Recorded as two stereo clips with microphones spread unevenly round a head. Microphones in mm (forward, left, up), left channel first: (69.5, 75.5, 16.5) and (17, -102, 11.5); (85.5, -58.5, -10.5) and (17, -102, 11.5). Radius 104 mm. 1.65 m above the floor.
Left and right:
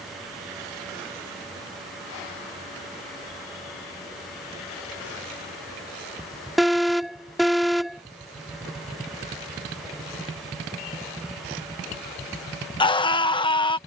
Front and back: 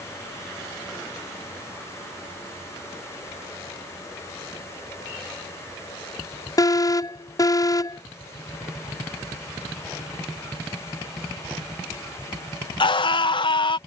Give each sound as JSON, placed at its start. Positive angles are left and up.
{"t": 6.6, "sound": "an alarm", "azimuth_deg": -15}
{"t": 12.8, "sound": "a scream", "azimuth_deg": 10}